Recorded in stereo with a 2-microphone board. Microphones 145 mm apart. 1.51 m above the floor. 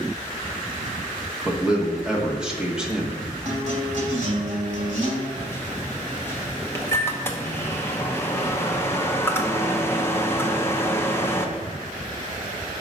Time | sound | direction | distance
1.4 | a man speaking | 5° right (ahead or behind) | 1.3 m
3.5 | a guitar | 55° right (ahead or behind) | 3.5 m
5.4 | a microwave | 15° left (ahead or behind) | 0.8 m